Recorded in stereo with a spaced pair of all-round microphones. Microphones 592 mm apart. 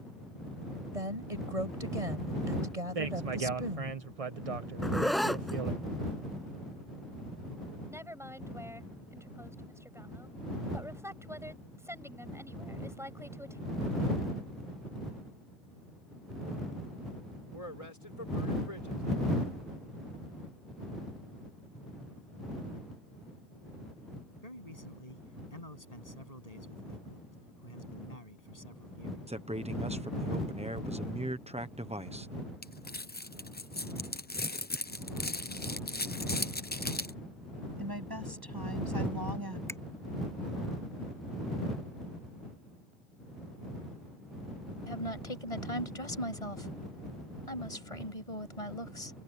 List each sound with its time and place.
0.9 s a woman speaking: 75° right (ahead or behind)
3.0 s a man speaking: 65° right (ahead or behind)
4.8 s a zipper: centre (ahead or behind)
7.9 s a woman speaking: 5° right (ahead or behind)
17.5 s a man speaking: 65° left (ahead or behind)
24.4 s a man speaking: 85° left
29.3 s a man speaking: 10° right (ahead or behind)
32.6 s crumpling: 15° left (ahead or behind)
37.8 s a woman speaking: 35° right (ahead or behind)
39.7 s a finger snap: 5° left (ahead or behind)
44.9 s a woman speaking: 65° left (ahead or behind)